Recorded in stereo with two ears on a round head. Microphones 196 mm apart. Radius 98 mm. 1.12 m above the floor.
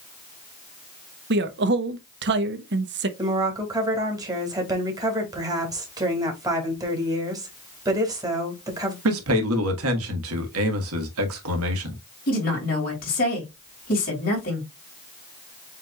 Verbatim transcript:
We are old, tired, and sick. The Morocco-covered armchairs had been recovered, perhaps, during that five and thirty years. But if so, the cover... Chris paid little attention to Amos's exclamation. He did not know what to say. He said nothing.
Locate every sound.
1.3 s a man speaking: 55° right (ahead or behind), 0.8 m
3.2 s a woman speaking: 20° right (ahead or behind), 1.9 m
9.1 s a man speaking: 75° right (ahead or behind), 1.4 m
12.3 s a woman speaking: 45° left (ahead or behind), 3.5 m